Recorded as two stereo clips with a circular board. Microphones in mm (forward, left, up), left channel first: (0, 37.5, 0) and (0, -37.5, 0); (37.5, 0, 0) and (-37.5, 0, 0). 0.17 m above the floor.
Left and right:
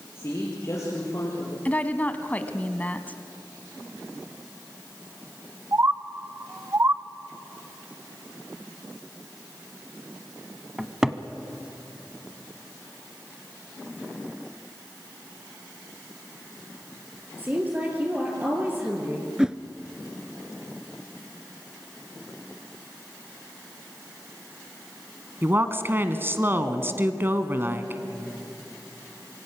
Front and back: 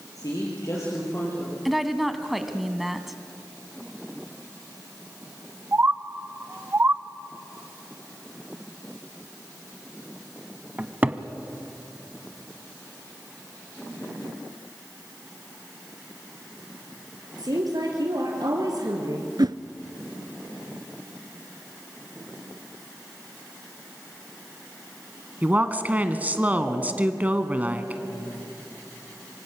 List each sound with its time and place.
0.1 s a woman speaking: 35° left, 4 m; by 1.6 s 55° left, 4.5 m
1.6 s a woman speaking: 95° left, 1.1 m
5.7 s a bird: 130° right, 0.5 m
10.8 s a cupboard door: 160° right, 0.8 m
17.4 s a woman speaking: 155° right, 3 m
19.4 s a whoosh: 170° right, 0.6 m
25.4 s a woman speaking: 125° right, 1.4 m